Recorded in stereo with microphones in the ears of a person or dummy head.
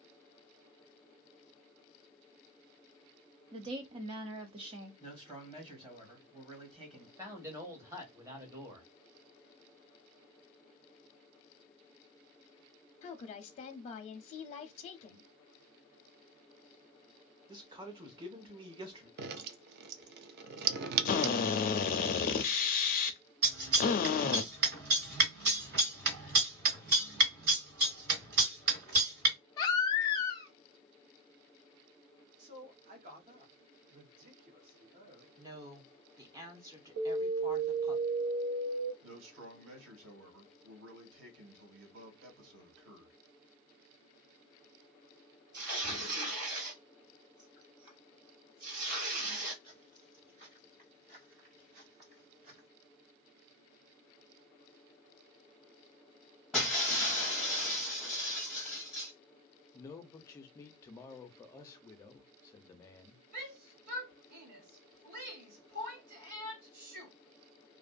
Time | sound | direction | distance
3.5 | a woman speaking | 25° right (ahead or behind) | 0.6 m
5.0 | a man speaking | 25° right (ahead or behind) | 1.6 m
7.2 | a man speaking | 20° right (ahead or behind) | 1.2 m
13.0 | a woman speaking | 35° left (ahead or behind) | 0.6 m
17.5 | a man speaking | 25° right (ahead or behind) | 1.0 m
19.2 | dripping | 55° right (ahead or behind) | 0.6 m
21.1 | a drill | 45° left (ahead or behind) | 0.5 m
23.4 | scissors | 50° right (ahead or behind) | 2.5 m
29.6 | a baby crying | 25° left (ahead or behind) | 0.8 m
32.4 | a man speaking | 45° right (ahead or behind) | 1.1 m
35.4 | a woman speaking | 15° right (ahead or behind) | 0.7 m
37.0 | an alarm | 75° right (ahead or behind) | 1.2 m
39.0 | a man speaking | 75° right (ahead or behind) | 1.5 m
45.5 | tearing paper | 50° right (ahead or behind) | 1.9 m
49.6 | footsteps | 25° right (ahead or behind) | 1.9 m
56.5 | breaking glass | centre (ahead or behind) | 1.0 m
59.7 | a man speaking | 20° left (ahead or behind) | 0.5 m
63.3 | a shout | 55° right (ahead or behind) | 1.6 m